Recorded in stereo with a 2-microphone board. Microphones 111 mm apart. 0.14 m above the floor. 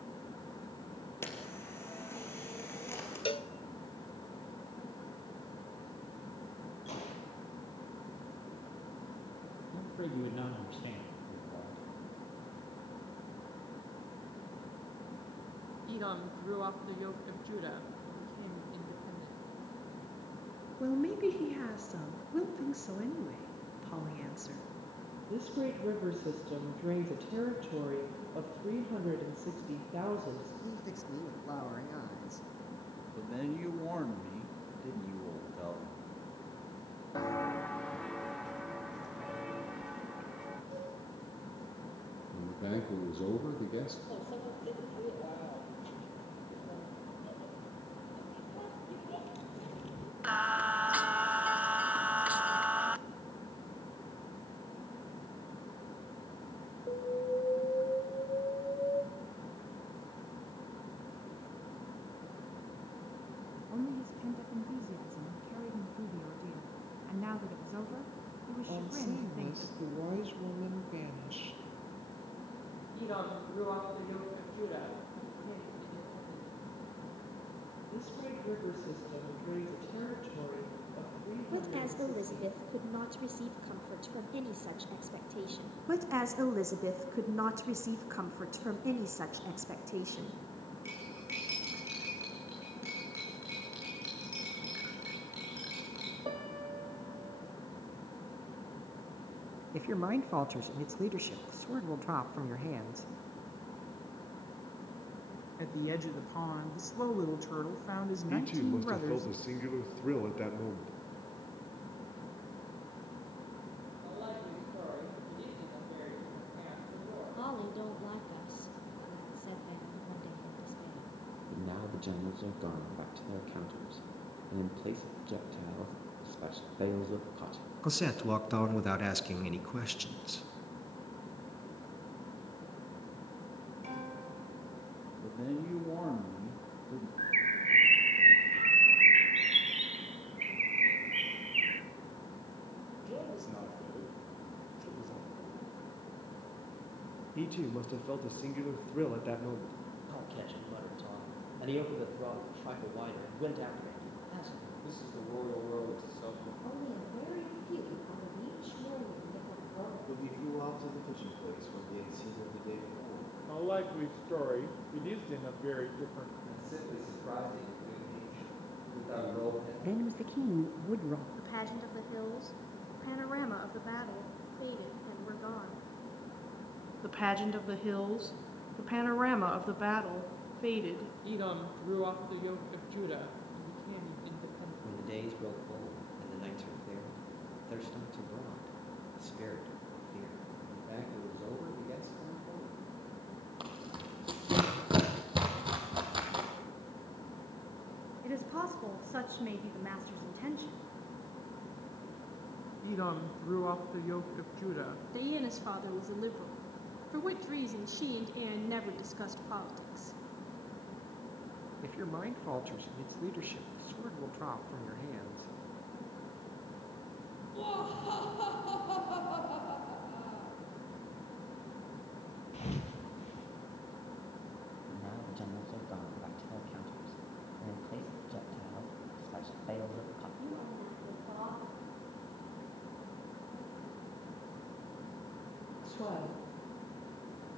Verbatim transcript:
I'm afraid you would not understand. Edom threw off the yoke of Judah and became independent. Well, maybe he has some. We'll think so anyway, Polly answered. This great river system drains a territory of three hundred sixty thousand. You fixed me with flowering eyes. But then you warned me, didn't you, old fellow? When the banquet was over, the guests... Oh, someone didn't see it. Wow. Only his pent-up enthusiasm had carried him through the ordeal, and now that it was over, he was chagrined to think that the wise woman vanished. Edom threw off the yoke of Judah and became independent. This great river system drains a territory of three hundred sixty. But as Elizabeth could not receive comfort from any such expectation. But as Elizabeth could not receive comfort from any such expectation. If your mind falters in its leadership, the sword will drop from your hands. At the edge of the pond, the slow little turtle found his nineteen brothers. He too must have felt a singular thrill at that moment. A likely story. It is in a very different camp from yours. Polly don't like us, the lad said then, grunting in despair. But now the generals are gone back to their counters, and in place of projectiles, dispatched bales of cotton. Cosette walked on without asking any questions. But then you warned me, didn't you? Joe was not fitted. It was all cool. He too must have felt a singular thrill at that moment. I'll catch him, muttered Tom, and he opened the throttle a trifle wider and went after Andy, passing him. This is the royal road to Selkie. Only a very few out of each million get the road. But we flew off to the fishing place where we had seen them the day before. A likely story. It is in a very different... And simply surprising in good nature. With our low head. Then was the keen wood rock. The pageant of the hills, the panorama of the battle, faded and were gone. The pageant of the hills, the panorama of the battle, faded. Edom threw off the yoke of Judah and became independent. When the days grow cold and the nights are clear, there stalks abroad the spirit of fear. When the banquet was over, the guests went home. It is possible such may be the master's intention. Edom threw off the yoke of Judah. Diana's father was a liberal, for which reason she and Anne never discussed politics. If your mind falters in its leadership, the sword will drop from your hands. But now the generals are gone back to their counters, and in place of projectiles, dispatched bales of cotton. You are not the father. Swell.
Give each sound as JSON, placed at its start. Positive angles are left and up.
{"t": 1.2, "sound": "a camera shutter", "side_deg": 20, "distance_m": 4.0}
{"t": 3.2, "sound": "a cowbell", "side_deg": 55, "distance_m": 0.8}
{"t": 6.9, "sound": "a gunshot", "side_deg": 85, "distance_m": 5.0}
{"t": 9.7, "sound": "a man speaking", "side_deg": 55, "distance_m": 3.0}
{"t": 15.9, "sound": "a woman speaking", "side_deg": -40, "distance_m": 1.5}
{"t": 20.8, "sound": "a woman speaking", "side_deg": 0, "distance_m": 3.0}
{"t": 25.3, "sound": "a woman speaking", "side_deg": -65, "distance_m": 3.5}
{"t": 30.6, "sound": "a man speaking", "side_deg": 30, "distance_m": 2.0}
{"t": 33.2, "sound": "a man speaking", "side_deg": 0, "distance_m": 2.5}
{"t": 37.1, "sound": "footsteps", "side_deg": 35, "distance_m": 0.5}
{"t": 40.7, "sound": "a cowbell", "side_deg": -60, "distance_m": 10.0}
{"t": 42.3, "sound": "a man speaking", "side_deg": 50, "distance_m": 3.0}
{"t": 44.1, "sound": "a microwave", "side_deg": 65, "distance_m": 3.5}
{"t": 50.2, "sound": "singing", "side_deg": -15, "distance_m": 0.6}
{"t": 56.9, "sound": "an alarm", "side_deg": 60, "distance_m": 3.0}
{"t": 63.7, "sound": "a woman speaking", "side_deg": -20, "distance_m": 1.3}
{"t": 68.7, "sound": "a woman speaking", "side_deg": -65, "distance_m": 2.5}
{"t": 72.9, "sound": "a woman speaking", "side_deg": 45, "distance_m": 8.5}
{"t": 77.9, "sound": "a woman speaking", "side_deg": 75, "distance_m": 8.5}
{"t": 81.5, "sound": "a woman speaking", "side_deg": -55, "distance_m": 1.9}
{"t": 85.9, "sound": "a woman speaking", "side_deg": -25, "distance_m": 1.7}
{"t": 90.8, "sound": "cutlery clinking", "side_deg": -25, "distance_m": 9.5}
{"t": 96.2, "sound": "a piano", "side_deg": -50, "distance_m": 3.5}
{"t": 99.7, "sound": "a man speaking", "side_deg": -20, "distance_m": 1.1}
{"t": 105.6, "sound": "a woman speaking", "side_deg": 30, "distance_m": 1.6}
{"t": 108.3, "sound": "a man speaking", "side_deg": 10, "distance_m": 3.0}
{"t": 114.0, "sound": "a woman speaking", "side_deg": -60, "distance_m": 5.0}
{"t": 117.4, "sound": "a woman speaking", "side_deg": 55, "distance_m": 2.0}
{"t": 121.5, "sound": "a man speaking", "side_deg": -55, "distance_m": 3.0}
{"t": 127.8, "sound": "a man speaking", "side_deg": 0, "distance_m": 1.6}
{"t": 133.8, "sound": "a guitar", "side_deg": -75, "distance_m": 5.0}
{"t": 135.2, "sound": "a man speaking", "side_deg": 5, "distance_m": 2.5}
{"t": 137.2, "sound": "a bird", "side_deg": -80, "distance_m": 0.6}
{"t": 143.1, "sound": "a man speaking", "side_deg": -5, "distance_m": 7.0}
{"t": 147.3, "sound": "a man speaking", "side_deg": 15, "distance_m": 3.0}
{"t": 150.1, "sound": "a man speaking", "side_deg": -60, "distance_m": 5.0}
{"t": 154.8, "sound": "a man speaking", "side_deg": 45, "distance_m": 6.5}
{"t": 156.6, "sound": "a woman speaking", "side_deg": 50, "distance_m": 7.5}
{"t": 160.1, "sound": "a man speaking", "side_deg": 55, "distance_m": 6.0}
{"t": 163.5, "sound": "a woman speaking", "side_deg": 15, "distance_m": 2.0}
{"t": 166.5, "sound": "a man speaking", "side_deg": -25, "distance_m": 10.0}
{"t": 169.8, "sound": "a woman speaking", "side_deg": -15, "distance_m": 2.5}
{"t": 171.4, "sound": "a woman speaking", "side_deg": 30, "distance_m": 1.9}
{"t": 177.0, "sound": "a woman speaking", "side_deg": -10, "distance_m": 1.9}
{"t": 181.2, "sound": "a woman speaking", "side_deg": -50, "distance_m": 2.5}
{"t": 184.8, "sound": "a man speaking", "side_deg": -5, "distance_m": 5.0}
{"t": 190.6, "sound": "a man speaking", "side_deg": -20, "distance_m": 6.0}
{"t": 193.6, "sound": "tearing paper", "side_deg": -50, "distance_m": 3.5}
{"t": 198.2, "sound": "a woman speaking", "side_deg": -20, "distance_m": 2.5}
{"t": 202.8, "sound": "a woman speaking", "side_deg": 30, "distance_m": 1.1}
{"t": 205.1, "sound": "a woman speaking", "side_deg": -30, "distance_m": 1.8}
{"t": 211.8, "sound": "a man speaking", "side_deg": -15, "distance_m": 1.8}
{"t": 217.6, "sound": "laughter", "side_deg": 60, "distance_m": 4.0}
{"t": 222.5, "sound": "a thud", "side_deg": 75, "distance_m": 3.5}
{"t": 224.9, "sound": "a man speaking", "side_deg": 10, "distance_m": 4.5}
{"t": 230.4, "sound": "a woman speaking", "side_deg": -70, "distance_m": 8.5}
{"t": 235.8, "sound": "a woman speaking", "side_deg": 40, "distance_m": 7.0}